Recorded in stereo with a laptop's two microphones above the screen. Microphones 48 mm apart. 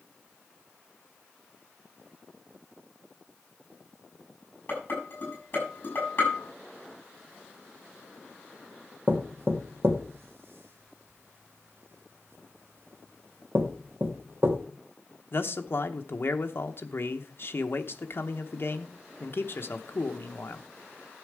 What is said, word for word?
Thus supplied with the wherewithal to breathe, she awaits the coming of the game and keeps herself cool meanwhile.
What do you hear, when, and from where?
4.7 s dishes clattering: 35° left (ahead or behind), 6.5 m
9.1 s knocking: 55° right (ahead or behind), 1.3 m
15.3 s a man speaking: 50° left (ahead or behind), 0.8 m